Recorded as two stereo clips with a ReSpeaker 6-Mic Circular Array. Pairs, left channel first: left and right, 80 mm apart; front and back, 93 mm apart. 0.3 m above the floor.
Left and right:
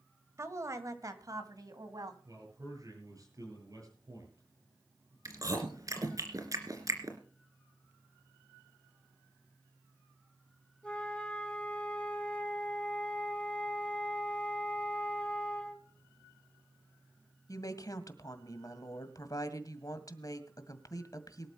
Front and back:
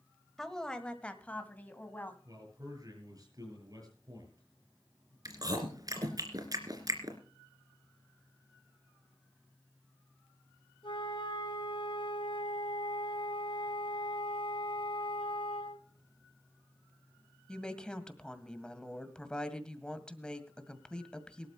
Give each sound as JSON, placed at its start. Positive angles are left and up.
{"t": 0.4, "sound": "a woman speaking", "azimuth_deg": -80, "distance_m": 1.5}
{"t": 2.2, "sound": "a man speaking", "azimuth_deg": -130, "distance_m": 7.5}
{"t": 5.2, "sound": "chewing", "azimuth_deg": -135, "distance_m": 2.5}
{"t": 10.8, "sound": "a flute", "azimuth_deg": 15, "distance_m": 2.5}
{"t": 17.5, "sound": "a woman speaking", "azimuth_deg": 75, "distance_m": 1.8}